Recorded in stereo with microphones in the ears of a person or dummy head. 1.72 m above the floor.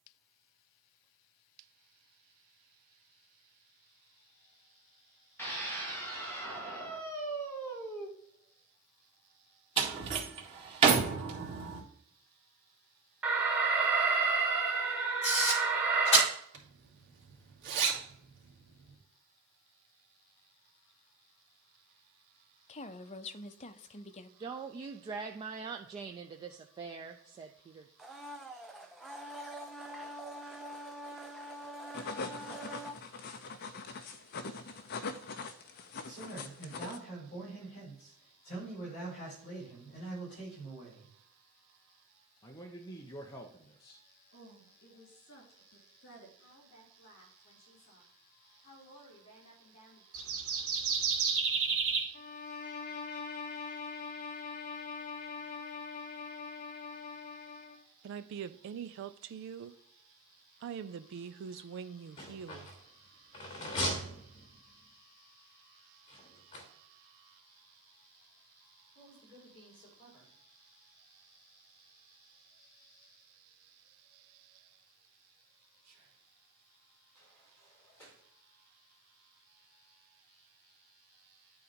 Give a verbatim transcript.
Kara rose from his desk and began. "Don't you drag my Aunt Jane into this affair," said Peter. "Sir, if thou have borne him hence, tell me where thou hast laid him, and I will take him away." "I'm going to need your help in this." Oh, it was such a pathetic... All Beth laughed when she saw how Laurie ran up and down. "Can I be of any help to you? I am the bee whose wing you heal." What was the good of being so clever?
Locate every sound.
5.4 s a scream: 15° left (ahead or behind), 3 m; by 8.1 s 10° left (ahead or behind), 1.7 m
9.8 s a door slam: 30° right (ahead or behind), 1.8 m
13.2 s an alarm: 5° right (ahead or behind), 1.4 m
15.2 s a camera shutter: 35° left (ahead or behind), 5 m
16.5 s a zipper: 65° right (ahead or behind), 2.5 m
22.7 s a woman speaking: 40° left (ahead or behind), 0.6 m
24.4 s a woman speaking: 25° right (ahead or behind), 0.6 m
28.0 s a blender: centre (ahead or behind), 0.7 m
31.9 s writing: 45° left (ahead or behind), 0.6 m
36.1 s a man speaking: 40° left (ahead or behind), 5 m
42.4 s a man speaking: 20° left (ahead or behind), 0.7 m
44.3 s a woman speaking: 55° left (ahead or behind), 3.5 m
46.4 s a woman speaking: 35° left (ahead or behind), 3.5 m
50.1 s a bird: 70° right (ahead or behind), 3 m
52.1 s a violin: 30° left (ahead or behind), 1.0 m
58.0 s a woman speaking: 60° right (ahead or behind), 0.6 m
62.2 s a rattle: 25° left (ahead or behind), 1.3 m
69.0 s a woman speaking: 25° left (ahead or behind), 5 m
75.8 s whispering: 75° right (ahead or behind), 2.5 m
77.2 s a sliding door: 15° left (ahead or behind), 4.5 m